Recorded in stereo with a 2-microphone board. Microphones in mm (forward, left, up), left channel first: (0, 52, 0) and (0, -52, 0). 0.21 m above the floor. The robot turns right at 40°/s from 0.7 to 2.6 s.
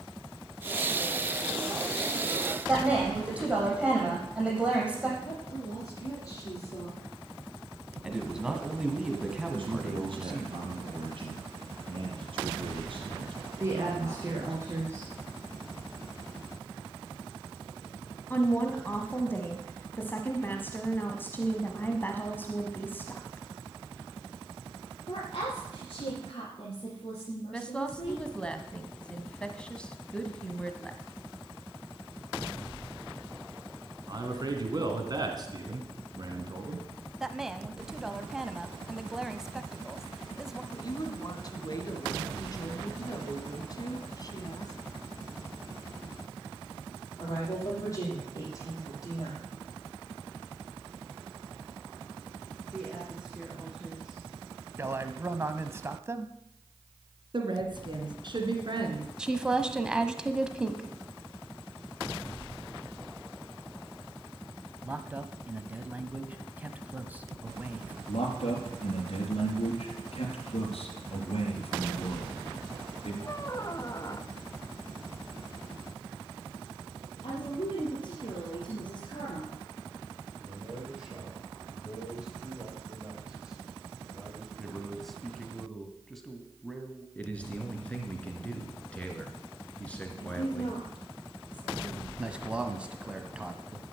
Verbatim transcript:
That man with the two dollar Panama and the glaring spectacle. And it was not only we of the Cabin Ales that found origin and to release. The atmosphere alters. On one awful day, the second master announced to me that my battles would be stopped. We're asked to cheer pop them, said Felicity. Miss Bosley was laughing, his infectious, good-humored laugh. I'm afraid you will at that, Stephen, Rand told him. That man with the two dollar Panama and the glaring spectacles is what you would want to wait a little to journey to, she asked. Arrival of Virginia, eighteen fifty-nine. The atmosphere alters. Shall I run on and stop them? The Redskins should be friends. She flushed an agitated pink. Locked up in a dead language, kept close, away. Locked up in a dead language, kept close, away from the world. It... I was alluding particularly to Missus Carter. Another shot, boys throughout the night. Neighborhood speaking little, just a rare... It is the only thing we can do, Taylor, he said quietly. Nice gloves, declared Todd.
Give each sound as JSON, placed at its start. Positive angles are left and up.
{"t": 2.7, "sound": "a woman speaking", "side_deg": -10, "distance_m": 8.5}
{"t": 5.2, "sound": "a woman speaking", "side_deg": 40, "distance_m": 6.5}
{"t": 8.0, "sound": "a man speaking", "side_deg": -10, "distance_m": 1.9}
{"t": 9.6, "sound": "a man speaking", "side_deg": -65, "distance_m": 3.0}
{"t": 13.6, "sound": "a woman speaking", "side_deg": -25, "distance_m": 3.0}
{"t": 18.3, "sound": "a woman speaking", "side_deg": 20, "distance_m": 1.3}
{"t": 25.1, "sound": "a woman speaking", "side_deg": 50, "distance_m": 6.0}
{"t": 27.5, "sound": "a woman speaking", "side_deg": 10, "distance_m": 1.3}
{"t": 34.1, "sound": "a man speaking", "side_deg": -40, "distance_m": 2.5}
{"t": 37.2, "sound": "a woman speaking", "side_deg": -5, "distance_m": 1.0}
{"t": 40.7, "sound": "a woman speaking", "side_deg": 40, "distance_m": 1.8}
{"t": 47.2, "sound": "a woman speaking", "side_deg": 35, "distance_m": 7.5}
{"t": 52.7, "sound": "a woman speaking", "side_deg": -5, "distance_m": 2.5}
{"t": 54.8, "sound": "a man speaking", "side_deg": -25, "distance_m": 1.1}
{"t": 57.3, "sound": "a woman speaking", "side_deg": -45, "distance_m": 2.5}
{"t": 59.2, "sound": "a woman speaking", "side_deg": -10, "distance_m": 1.2}
{"t": 64.8, "sound": "a man speaking", "side_deg": -15, "distance_m": 1.1}
{"t": 68.1, "sound": "a man speaking", "side_deg": 70, "distance_m": 3.5}
{"t": 73.2, "sound": "a squeak", "side_deg": 30, "distance_m": 1.2}
{"t": 77.2, "sound": "a woman speaking", "side_deg": 50, "distance_m": 4.0}
{"t": 80.4, "sound": "a man speaking", "side_deg": -10, "distance_m": 9.0}
{"t": 84.6, "sound": "a man speaking", "side_deg": 5, "distance_m": 1.7}
{"t": 87.2, "sound": "a man speaking", "side_deg": 10, "distance_m": 3.0}
{"t": 90.2, "sound": "a woman speaking", "side_deg": 50, "distance_m": 5.0}
{"t": 92.2, "sound": "a man speaking", "side_deg": -10, "distance_m": 1.1}